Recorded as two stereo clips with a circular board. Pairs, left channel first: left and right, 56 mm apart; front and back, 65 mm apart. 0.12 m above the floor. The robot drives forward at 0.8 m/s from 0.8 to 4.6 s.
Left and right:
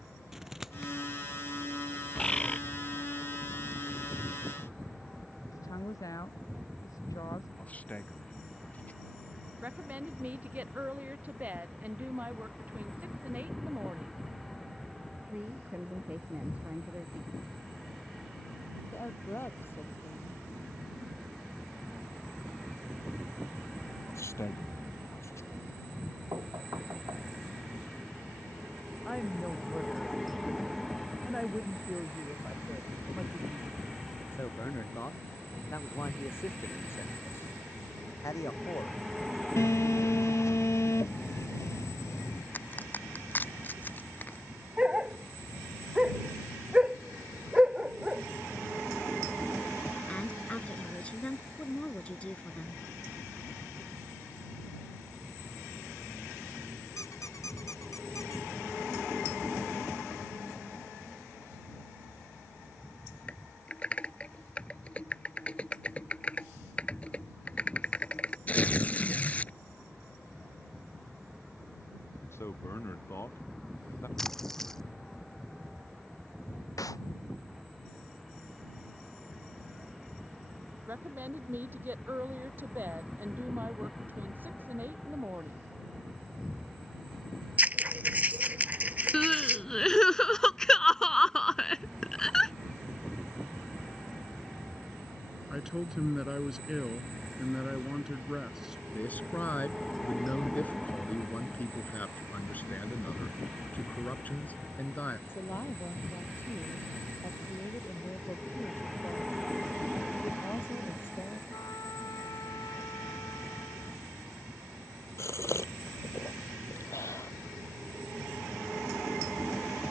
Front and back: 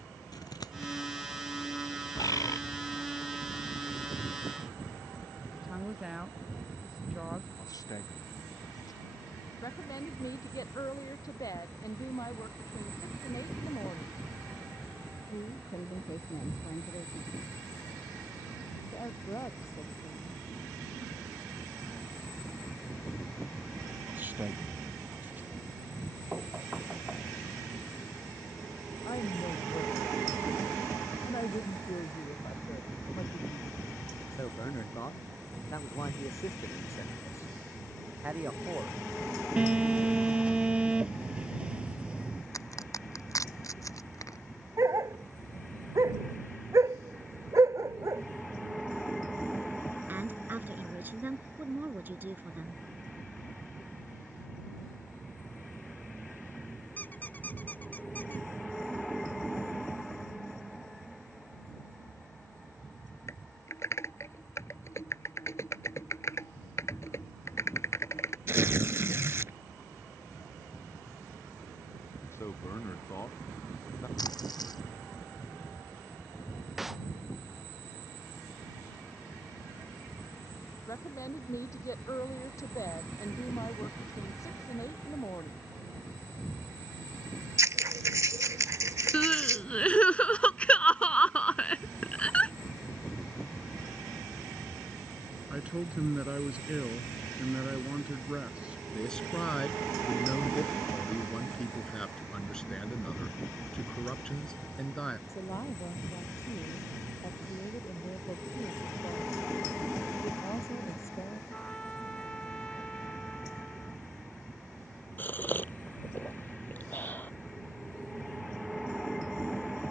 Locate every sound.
0.3 s scissors: 5° right
2.1 s a bird: 15° left; by 2.6 s 20° left
5.5 s a woman speaking: 100° left
7.6 s a man speaking: 25° left
9.6 s a woman speaking: 25° right
15.2 s a woman speaking: 25° right
18.9 s a woman speaking: 45° left
24.1 s a man speaking: 120° left
26.3 s knocking: 105° right
29.1 s a woman speaking: 5° left
34.3 s a man speaking: 45° left
38.2 s a man speaking: 115° left
39.6 s a phone buzzing: 110° left
42.5 s a crack: 35° left
44.8 s a dog barking: 160° right
50.1 s a woman speaking: 145° left
57.0 s a squeak: 65° left
63.3 s typing on a keyboard: 30° left
68.5 s tearing paper: 145° left
72.3 s a man speaking: 50° left
74.2 s a splash: 5° left
76.8 s a clap: 95° left
80.9 s a woman speaking: 35° right
87.6 s scissors: 145° right
89.1 s crying: 30° left
95.5 s a man speaking: 150° right
98.9 s a man speaking: 70° left
105.3 s a woman speaking: 40° left
111.5 s a trumpet: 75° left
115.2 s a gasp: 60° left